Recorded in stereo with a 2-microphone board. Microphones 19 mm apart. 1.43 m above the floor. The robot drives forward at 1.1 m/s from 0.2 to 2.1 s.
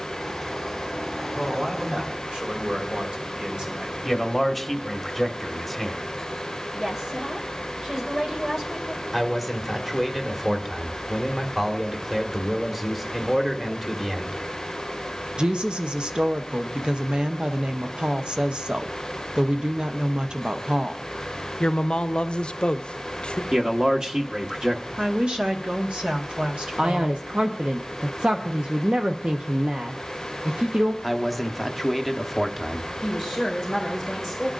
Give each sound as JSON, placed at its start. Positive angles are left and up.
{"t": 1.4, "sound": "a man speaking", "side_deg": -45, "distance_m": 4.0}
{"t": 4.0, "sound": "a man speaking", "side_deg": 5, "distance_m": 1.4}
{"t": 6.7, "sound": "a woman speaking", "side_deg": -35, "distance_m": 2.5}
{"t": 9.1, "sound": "a man speaking", "side_deg": -10, "distance_m": 1.7}
{"t": 15.4, "sound": "a woman speaking", "side_deg": -50, "distance_m": 0.7}
{"t": 21.6, "sound": "a woman speaking", "side_deg": 65, "distance_m": 0.5}
{"t": 23.5, "sound": "a man speaking", "side_deg": -30, "distance_m": 1.4}
{"t": 25.0, "sound": "a woman speaking", "side_deg": -60, "distance_m": 1.6}
{"t": 26.8, "sound": "a man speaking", "side_deg": -85, "distance_m": 0.8}
{"t": 31.0, "sound": "a man speaking", "side_deg": -5, "distance_m": 0.9}
{"t": 33.0, "sound": "a woman speaking", "side_deg": -35, "distance_m": 4.0}